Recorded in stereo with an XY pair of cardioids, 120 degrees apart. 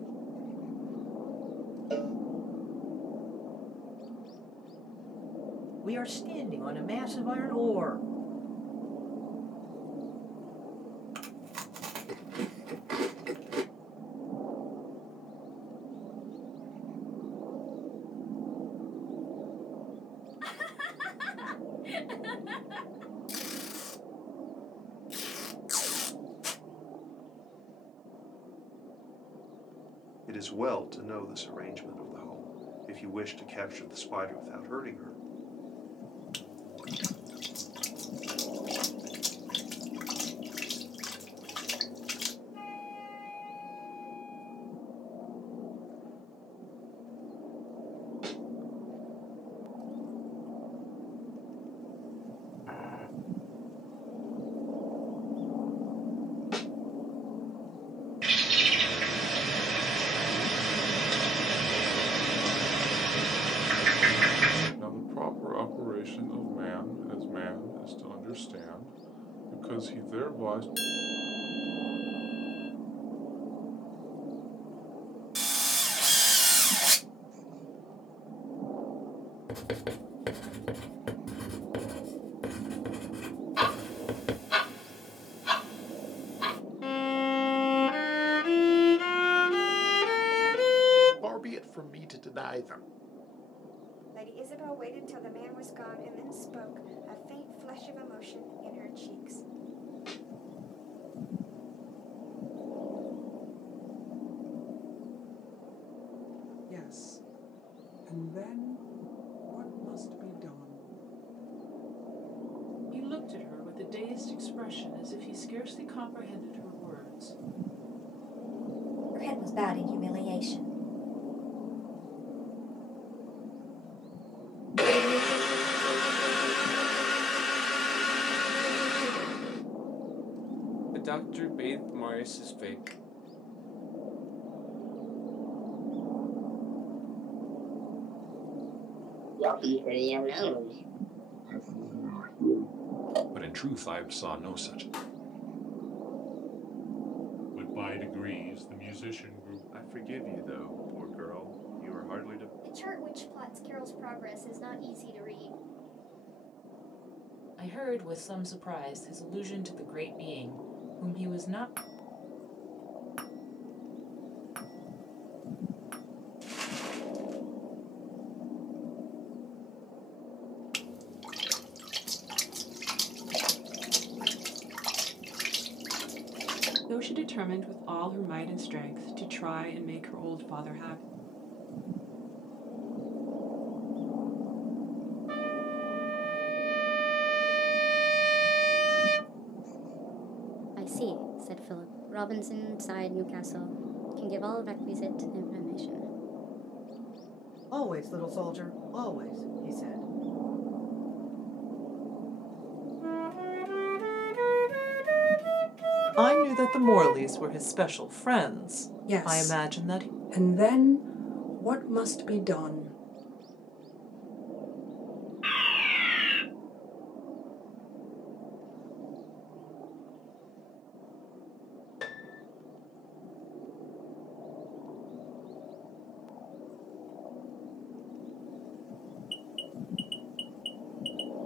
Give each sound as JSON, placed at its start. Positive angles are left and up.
{"t": 1.9, "sound": "a cowbell", "azimuth_deg": -5, "distance_m": 1.2}
{"t": 5.8, "sound": "a man speaking", "azimuth_deg": 0, "distance_m": 0.7}
{"t": 11.2, "sound": "chewing", "azimuth_deg": -65, "distance_m": 0.9}
{"t": 20.4, "sound": "laughter", "azimuth_deg": 15, "distance_m": 1.4}
{"t": 23.3, "sound": "tape being pulled", "azimuth_deg": 40, "distance_m": 0.7}
{"t": 30.3, "sound": "a man speaking", "azimuth_deg": 5, "distance_m": 1.0}
{"t": 36.3, "sound": "a splash", "azimuth_deg": 25, "distance_m": 0.7}
{"t": 42.5, "sound": "a flute", "azimuth_deg": 60, "distance_m": 0.7}
{"t": 48.2, "sound": "a snare drum", "azimuth_deg": -60, "distance_m": 1.3}
{"t": 52.7, "sound": "boiling", "azimuth_deg": 10, "distance_m": 1.5}
{"t": 56.5, "sound": "a snare drum", "azimuth_deg": 15, "distance_m": 1.4}
{"t": 58.2, "sound": "a bird", "azimuth_deg": -45, "distance_m": 1.1}
{"t": 64.8, "sound": "a man speaking", "azimuth_deg": -35, "distance_m": 0.7}
{"t": 70.8, "sound": "a bell", "azimuth_deg": 15, "distance_m": 1.0}
{"t": 75.3, "sound": "a drill", "azimuth_deg": -25, "distance_m": 1.1}
{"t": 79.5, "sound": "writing", "azimuth_deg": 15, "distance_m": 1.2}
{"t": 83.6, "sound": "ticking", "azimuth_deg": 15, "distance_m": 1.4}
{"t": 86.8, "sound": "a violin", "azimuth_deg": 40, "distance_m": 0.7}
{"t": 91.2, "sound": "a man speaking", "azimuth_deg": 0, "distance_m": 0.5}
{"t": 94.1, "sound": "a woman speaking", "azimuth_deg": -45, "distance_m": 1.0}
{"t": 100.1, "sound": "a snare drum", "azimuth_deg": 15, "distance_m": 1.0}
{"t": 106.7, "sound": "a woman speaking", "azimuth_deg": 40, "distance_m": 0.7}
{"t": 112.9, "sound": "a woman speaking", "azimuth_deg": -25, "distance_m": 0.9}
{"t": 119.1, "sound": "a woman speaking", "azimuth_deg": 10, "distance_m": 1.4}
{"t": 124.8, "sound": "a blender", "azimuth_deg": 30, "distance_m": 0.9}
{"t": 130.9, "sound": "a man speaking", "azimuth_deg": 65, "distance_m": 0.6}
{"t": 132.9, "sound": "a finger snap", "azimuth_deg": 65, "distance_m": 0.7}
{"t": 139.4, "sound": "laughter", "azimuth_deg": -65, "distance_m": 0.6}
{"t": 143.3, "sound": "a man speaking", "azimuth_deg": -45, "distance_m": 0.8}
{"t": 144.9, "sound": "a pop", "azimuth_deg": 60, "distance_m": 0.5}
{"t": 147.6, "sound": "a man speaking", "azimuth_deg": 35, "distance_m": 1.2}
{"t": 149.7, "sound": "a man speaking", "azimuth_deg": -15, "distance_m": 0.6}
{"t": 152.6, "sound": "a woman speaking", "azimuth_deg": -65, "distance_m": 1.4}
{"t": 157.6, "sound": "a woman speaking", "azimuth_deg": 15, "distance_m": 1.4}
{"t": 161.8, "sound": "a chime", "azimuth_deg": -40, "distance_m": 1.2}
{"t": 166.4, "sound": "crumpling", "azimuth_deg": -5, "distance_m": 0.6}
{"t": 170.7, "sound": "a splash", "azimuth_deg": -10, "distance_m": 0.6}
{"t": 176.9, "sound": "a woman speaking", "azimuth_deg": -65, "distance_m": 0.5}
{"t": 185.3, "sound": "a trumpet", "azimuth_deg": -40, "distance_m": 0.9}
{"t": 190.8, "sound": "a woman speaking", "azimuth_deg": -40, "distance_m": 0.5}
{"t": 197.7, "sound": "a man speaking", "azimuth_deg": 20, "distance_m": 0.7}
{"t": 203.0, "sound": "a flute", "azimuth_deg": -70, "distance_m": 0.8}
{"t": 206.2, "sound": "a woman speaking", "azimuth_deg": -5, "distance_m": 0.7}
{"t": 209.1, "sound": "a woman speaking", "azimuth_deg": 60, "distance_m": 0.9}
{"t": 215.4, "sound": "a fire alarm", "azimuth_deg": 10, "distance_m": 1.6}
{"t": 222.0, "sound": "a piano", "azimuth_deg": 45, "distance_m": 0.5}
{"t": 229.3, "sound": "an alarm", "azimuth_deg": 15, "distance_m": 0.6}